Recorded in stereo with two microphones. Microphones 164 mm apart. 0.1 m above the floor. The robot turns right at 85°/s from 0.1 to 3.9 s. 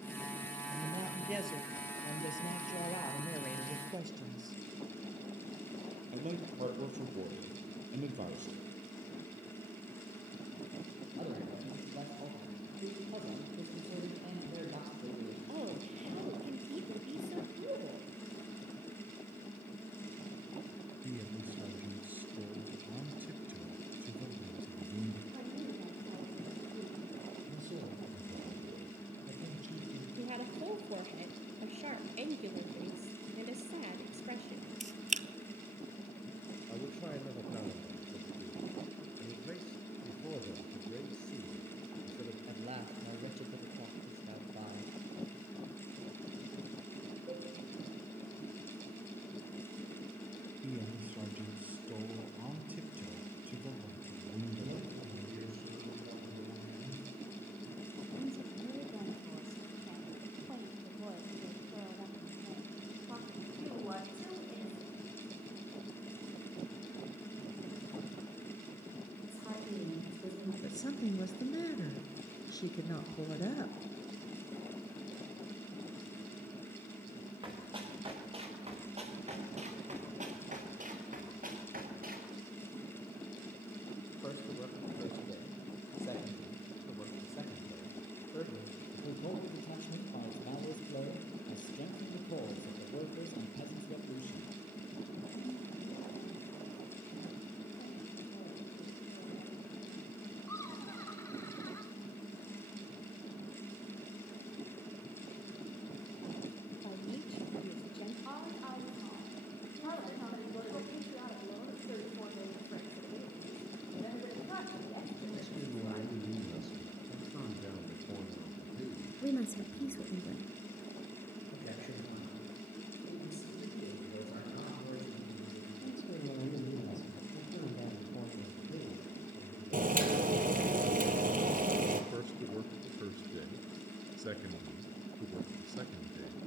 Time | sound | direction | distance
0.7 | a man speaking | 60° right | 1.7 m
6.1 | a man speaking | 50° right (ahead or behind) | 2.5 m
11.2 | a man speaking | 40° right (ahead or behind) | 3.5 m
15.5 | a woman speaking | 45° right (ahead or behind) | 2.5 m
21.0 | a man speaking | 10° right (ahead or behind) | 1.3 m
25.3 | a woman speaking | 30° right (ahead or behind) | 5.5 m
27.5 | a man speaking | 50° right (ahead or behind) | 4.5 m
30.2 | a woman speaking | 45° right (ahead or behind) | 1.5 m
34.8 | a camera shutter | 50° right (ahead or behind) | 0.8 m
36.7 | a man speaking | 5° left (ahead or behind) | 1.5 m
42.5 | a man speaking | 40° right (ahead or behind) | 1.8 m
47.3 | a cowbell | 35° right (ahead or behind) | 10 m
50.6 | a man speaking | 10° right (ahead or behind) | 2.5 m
54.6 | a man speaking | 70° right (ahead or behind) | 5.5 m
58.1 | a woman speaking | 15° right (ahead or behind) | 3 m
63.5 | a woman speaking | 10° right (ahead or behind) | 9.5 m
69.3 | a woman speaking | 15° right (ahead or behind) | 9.5 m
70.6 | a woman speaking | 25° left (ahead or behind) | 1.5 m
77.4 | running footsteps | 30° right (ahead or behind) | 8 m
84.2 | a man speaking | 20° left (ahead or behind) | 3.5 m
88.9 | a man speaking | 55° left (ahead or behind) | 3 m
95.3 | a woman speaking | 45° left (ahead or behind) | 5 m
100.5 | laughter | 20° left (ahead or behind) | 1.1 m
106.8 | a woman speaking | 35° left (ahead or behind) | 1.6 m
108.2 | a woman speaking | 5° right (ahead or behind) | 9 m
109.8 | a woman speaking | 25° left (ahead or behind) | 7 m
115.2 | a man speaking | centre (ahead or behind) | 3.5 m
119.2 | a woman speaking | 15° left (ahead or behind) | 1.3 m
121.5 | a man speaking | 75° left (ahead or behind) | 7.5 m
125.8 | a man speaking | 50° left (ahead or behind) | 4.5 m
129.7 | boiling | 60° right (ahead or behind) | 2 m
132.1 | a man speaking | 25° right (ahead or behind) | 1.4 m